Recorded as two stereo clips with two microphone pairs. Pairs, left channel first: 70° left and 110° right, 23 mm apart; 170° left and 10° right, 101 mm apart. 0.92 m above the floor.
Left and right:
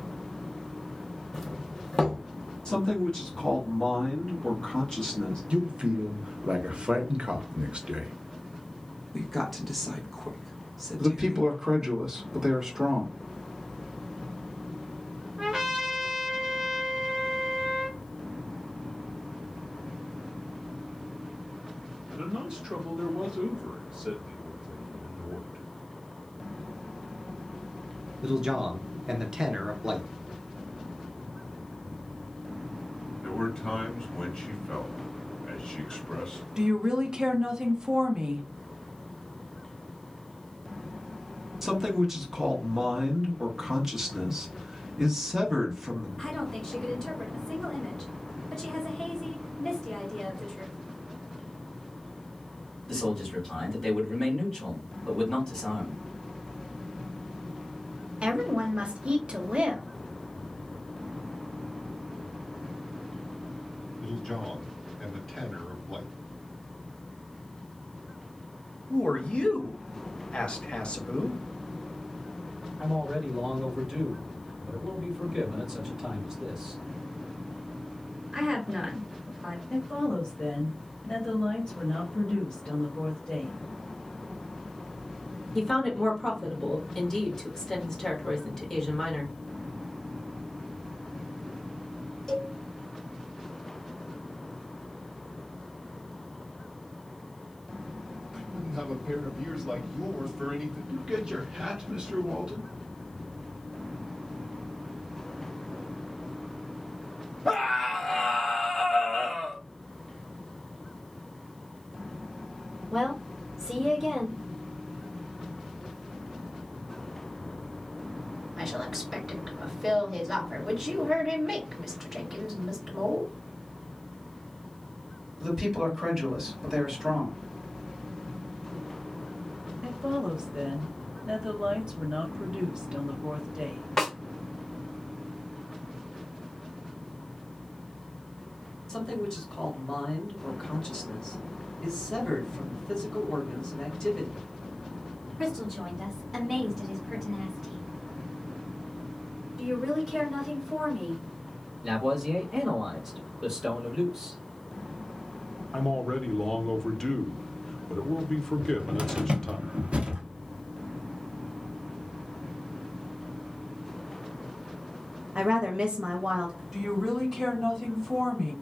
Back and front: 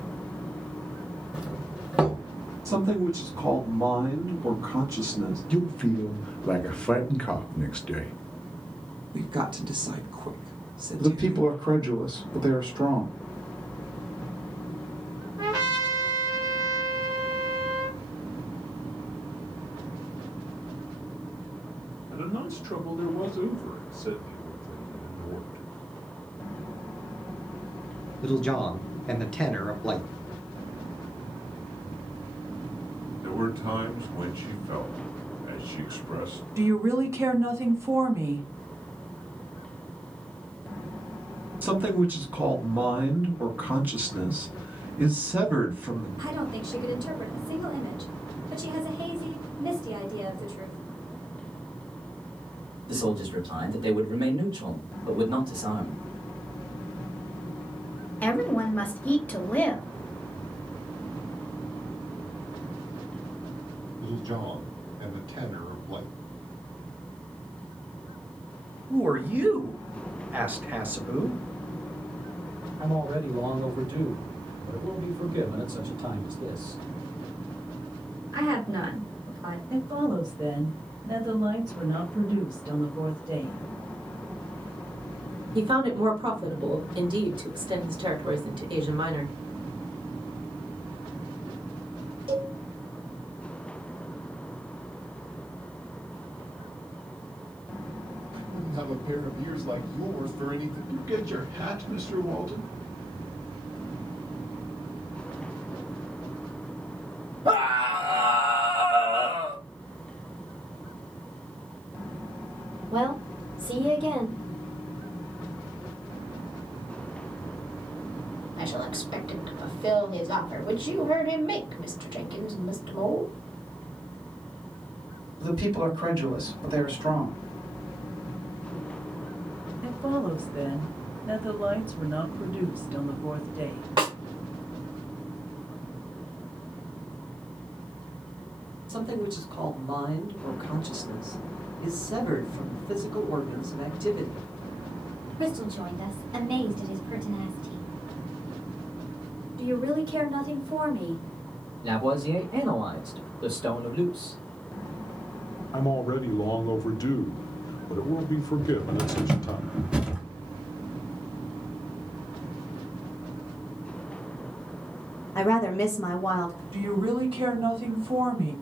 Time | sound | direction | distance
1.3 | a doorbell | 50° left | 0.6 m
2.6 | a man speaking | 35° left | 1.3 m
5.5 | a man speaking | 115° right | 0.7 m
9.1 | a woman speaking | 10° right | 0.7 m
11.0 | a man speaking | 40° right | 1.5 m
15.4 | a trumpet | 50° right | 1.1 m
22.1 | a man speaking | 60° right | 1.3 m
28.2 | a man speaking | 120° right | 0.5 m
33.2 | a man speaking | 20° left | 1.4 m
36.6 | a woman speaking | 60° right | 0.7 m
41.6 | a man speaking | 50° right | 0.8 m
46.2 | a woman speaking | 15° left | 2 m
52.9 | a man speaking | 10° left | 2 m
58.2 | a woman speaking | 125° right | 0.7 m
64.0 | a man speaking | 10° left | 2.5 m
68.9 | a man speaking | 60° left | 0.8 m
72.8 | a man speaking | 25° right | 1.7 m
78.3 | a woman speaking | 40° right | 1.4 m
79.7 | a woman speaking | 35° left | 1.1 m
85.5 | a woman speaking | 10° left | 1.4 m
92.3 | a cowbell | 15° left | 1.1 m
98.3 | a man speaking | 25° right | 2.0 m
100.9 | a man speaking | 55° right | 0.9 m
107.5 | a scream | 5° left | 1.4 m
112.9 | a woman speaking | 25° right | 2 m
118.6 | a woman speaking | 25° right | 2.5 m
125.4 | a man speaking | 20° right | 2.5 m
129.8 | a woman speaking | 70° right | 0.8 m
134.0 | a snare drum | 15° left | 1.3 m
138.9 | a man speaking | 20° left | 1.4 m
145.4 | a woman speaking | 30° right | 1.5 m
149.6 | a woman speaking | 20° right | 2 m
151.8 | a man speaking | 35° right | 1.5 m
155.7 | a man speaking | 130° left | 0.5 m
158.6 | a cupboard door | 90° right | 0.6 m
165.3 | a woman speaking | 135° right | 0.6 m
166.7 | a woman speaking | 30° right | 1.7 m